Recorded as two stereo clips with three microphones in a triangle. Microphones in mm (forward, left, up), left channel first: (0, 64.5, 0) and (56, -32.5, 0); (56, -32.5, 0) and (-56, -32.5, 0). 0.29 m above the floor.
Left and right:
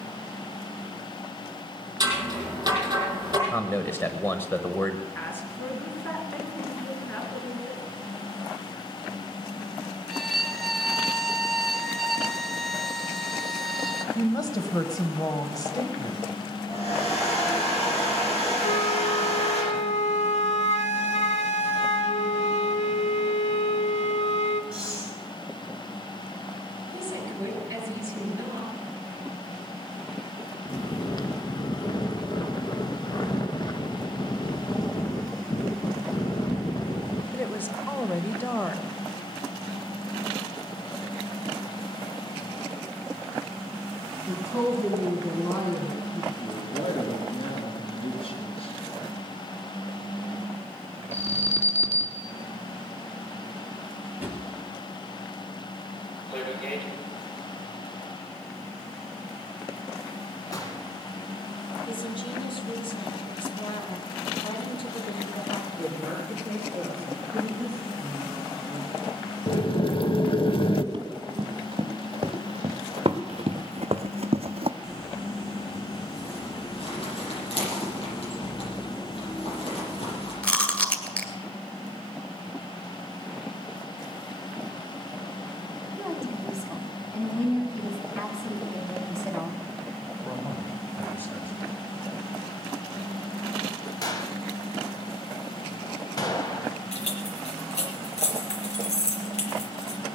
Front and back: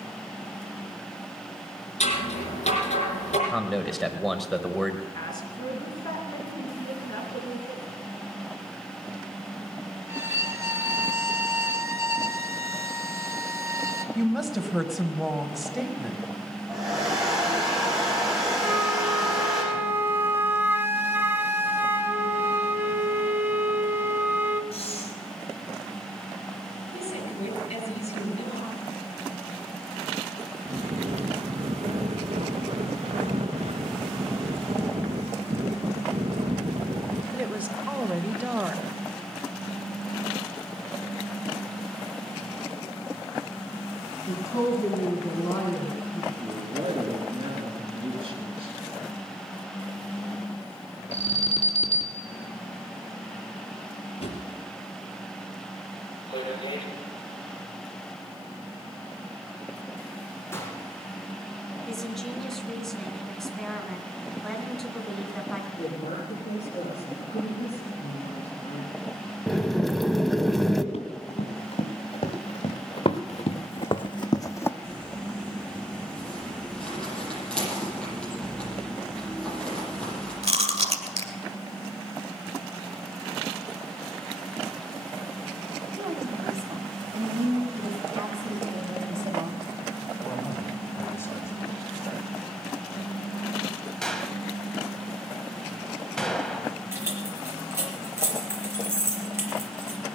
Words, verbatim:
Tom noticed at once that the word ask for the fact that he's looking up a minute. You must have heard some wrong statement. Already dark. He told me the lion Clear to engage. His ingenious reasoning and experiment led him to believe that by the work of his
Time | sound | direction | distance
2.0 | scissors | 5° right | 5.5 m
3.5 | a man speaking | 85° left | 0.9 m
5.2 | a woman speaking | 50° left | 4 m
10.1 | a violin | 150° right | 0.9 m
14.2 | a woman speaking | 95° left | 1.2 m
16.7 | a hair dryer | 95° left | 9.5 m
18.6 | a flute | 110° left | 1.0 m
24.7 | breathing | 25° left | 6.5 m
26.9 | a woman speaking | 5° left | 6 m
30.6 | snoring | 170° left | 0.9 m
37.3 | a woman speaking | 140° left | 0.9 m
44.3 | a woman speaking | 60° left | 2.5 m
46.4 | a man speaking | 150° left | 3.5 m
51.1 | an alarm | 10° left | 2.5 m
54.2 | a drawer | 15° left | 3 m
56.3 | a man speaking | 45° left | 8 m
60.5 | a gunshot | 65° left | 3 m
61.9 | a woman speaking | 90° left | 3 m
65.8 | a woman speaking | 35° left | 4.5 m
69.5 | boiling | 90° left | 0.7 m
70.9 | running footsteps | 15° right | 2.5 m
74.8 | crumpling | 85° left | 9 m
80.4 | chewing | 160° right | 1.8 m
86.0 | a woman speaking | 170° right | 1.6 m
90.2 | a man speaking | 55° left | 1.9 m
94.0 | a gunshot | 85° left | 1.6 m
96.9 | keys jangling | 115° left | 3.5 m